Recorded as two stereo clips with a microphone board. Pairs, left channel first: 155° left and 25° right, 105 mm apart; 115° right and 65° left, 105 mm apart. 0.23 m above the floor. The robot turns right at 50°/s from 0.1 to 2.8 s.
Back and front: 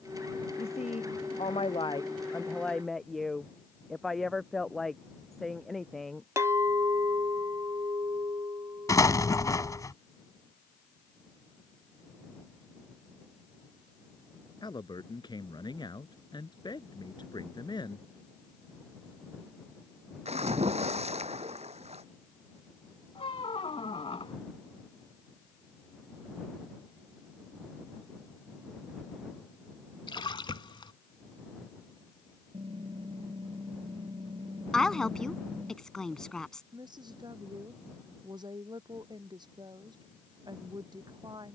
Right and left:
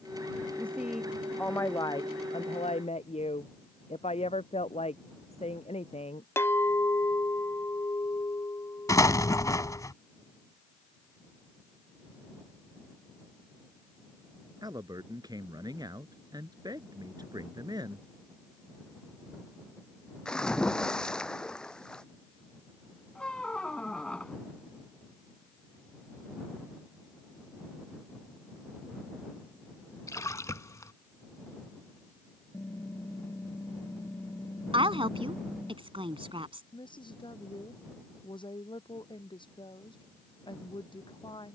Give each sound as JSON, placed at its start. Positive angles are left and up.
{"t": 0.6, "sound": "a woman speaking", "azimuth_deg": 135}
{"t": 6.4, "sound": "a clink", "azimuth_deg": -60}
{"t": 8.9, "sound": "an explosion", "azimuth_deg": -155}
{"t": 14.6, "sound": "a man speaking", "azimuth_deg": 115}
{"t": 20.2, "sound": "a splash", "azimuth_deg": -30}
{"t": 23.1, "sound": "a squeak", "azimuth_deg": 170}
{"t": 30.1, "sound": "a splash", "azimuth_deg": -170}
{"t": 32.5, "sound": "typing on a keyboard", "azimuth_deg": -45}
{"t": 34.7, "sound": "a woman speaking", "azimuth_deg": 75}
{"t": 36.7, "sound": "a woman speaking", "azimuth_deg": -70}